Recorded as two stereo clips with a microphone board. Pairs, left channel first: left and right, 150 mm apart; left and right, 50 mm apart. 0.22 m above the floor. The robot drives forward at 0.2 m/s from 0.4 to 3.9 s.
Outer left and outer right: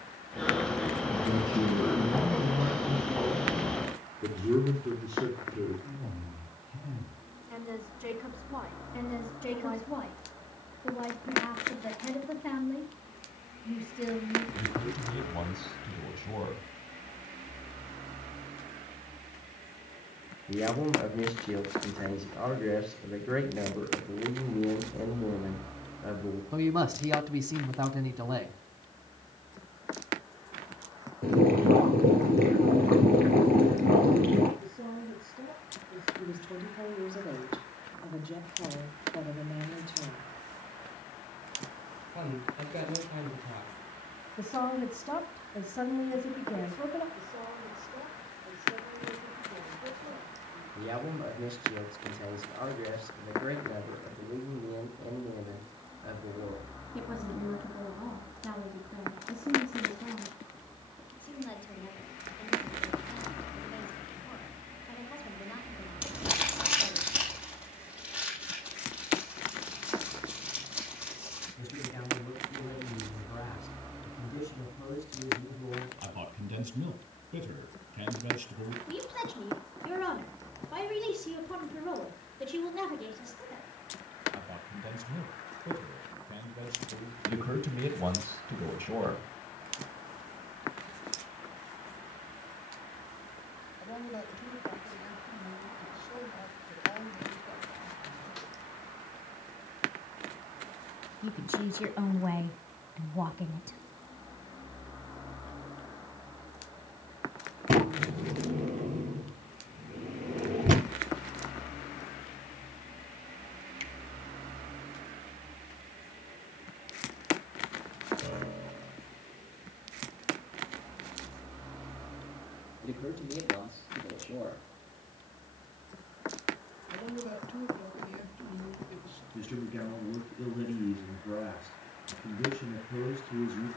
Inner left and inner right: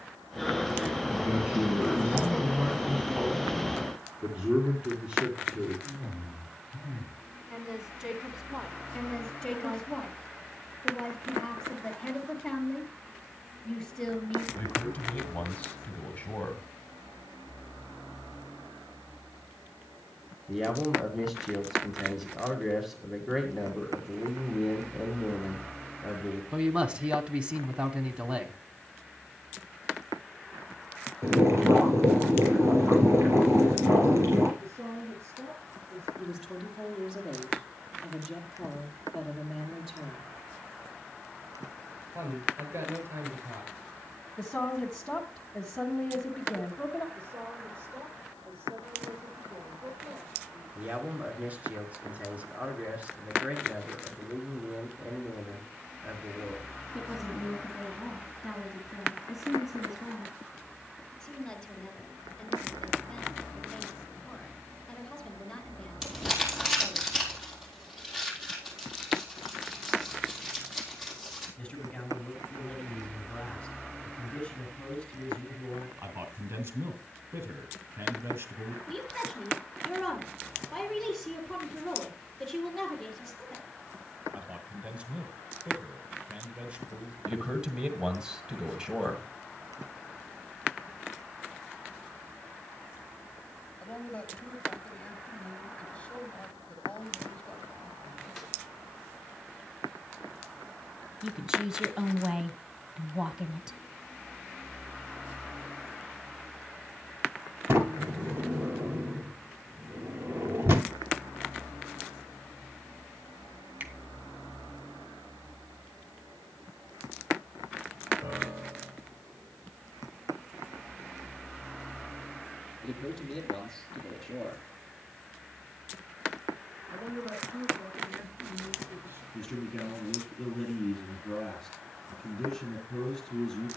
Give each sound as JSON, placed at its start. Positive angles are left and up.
{"t": 1.1, "sound": "a man speaking", "side_deg": -30, "distance_m": 2.0}
{"t": 5.8, "sound": "a man speaking", "side_deg": -5, "distance_m": 6.0}
{"t": 7.5, "sound": "a woman speaking", "side_deg": -15, "distance_m": 2.0}
{"t": 8.9, "sound": "a woman speaking", "side_deg": 10, "distance_m": 3.5}
{"t": 14.5, "sound": "a man speaking", "side_deg": 30, "distance_m": 1.8}
{"t": 20.5, "sound": "a man speaking", "side_deg": -5, "distance_m": 1.6}
{"t": 26.5, "sound": "a man speaking", "side_deg": -25, "distance_m": 1.4}
{"t": 31.2, "sound": "boiling", "side_deg": -80, "distance_m": 4.5}
{"t": 34.6, "sound": "a woman speaking", "side_deg": -75, "distance_m": 5.5}
{"t": 36.2, "sound": "a woman speaking", "side_deg": -10, "distance_m": 5.5}
{"t": 42.1, "sound": "a man speaking", "side_deg": -60, "distance_m": 4.5}
{"t": 44.4, "sound": "a woman speaking", "side_deg": 15, "distance_m": 1.3}
{"t": 47.1, "sound": "a woman speaking", "side_deg": -60, "distance_m": 4.0}
{"t": 50.8, "sound": "a man speaking", "side_deg": -35, "distance_m": 2.5}
{"t": 56.9, "sound": "a woman speaking", "side_deg": -5, "distance_m": 3.0}
{"t": 61.1, "sound": "a woman speaking", "side_deg": 10, "distance_m": 3.0}
{"t": 66.0, "sound": "crumpling", "side_deg": -10, "distance_m": 4.0}
{"t": 71.6, "sound": "a man speaking", "side_deg": 20, "distance_m": 2.5}
{"t": 76.0, "sound": "a man speaking", "side_deg": -55, "distance_m": 2.5}
{"t": 78.9, "sound": "a woman speaking", "side_deg": -5, "distance_m": 5.0}
{"t": 84.3, "sound": "a man speaking", "side_deg": -30, "distance_m": 1.7}
{"t": 87.2, "sound": "a man speaking", "side_deg": -15, "distance_m": 1.6}
{"t": 93.8, "sound": "a man speaking", "side_deg": 25, "distance_m": 1.6}
{"t": 98.4, "sound": "a snare drum", "side_deg": 0, "distance_m": 3.0}
{"t": 101.2, "sound": "a woman speaking", "side_deg": -15, "distance_m": 1.0}
{"t": 107.7, "sound": "a sliding door", "side_deg": -55, "distance_m": 1.0}
{"t": 113.8, "sound": "a finger snap", "side_deg": -40, "distance_m": 1.7}
{"t": 118.2, "sound": "a piano", "side_deg": -75, "distance_m": 2.5}
{"t": 122.8, "sound": "a man speaking", "side_deg": 10, "distance_m": 6.0}
{"t": 126.9, "sound": "a man speaking", "side_deg": -60, "distance_m": 2.0}
{"t": 129.3, "sound": "a man speaking", "side_deg": 5, "distance_m": 6.5}